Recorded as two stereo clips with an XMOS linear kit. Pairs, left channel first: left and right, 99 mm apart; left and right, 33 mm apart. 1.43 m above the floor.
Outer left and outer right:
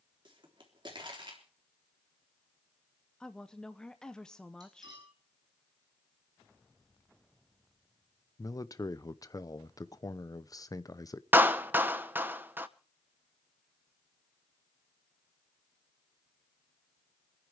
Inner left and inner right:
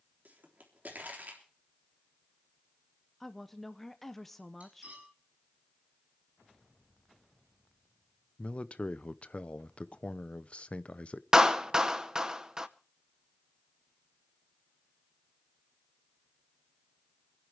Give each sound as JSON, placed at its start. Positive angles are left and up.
{"t": 0.2, "sound": "a pop", "side_deg": -55, "distance_m": 3.5}
{"t": 3.2, "sound": "a woman speaking", "side_deg": 10, "distance_m": 0.8}
{"t": 4.6, "sound": "cutlery clinking", "side_deg": -40, "distance_m": 7.0}
{"t": 8.4, "sound": "a man speaking", "side_deg": 40, "distance_m": 0.8}
{"t": 11.3, "sound": "a clap", "side_deg": -20, "distance_m": 0.9}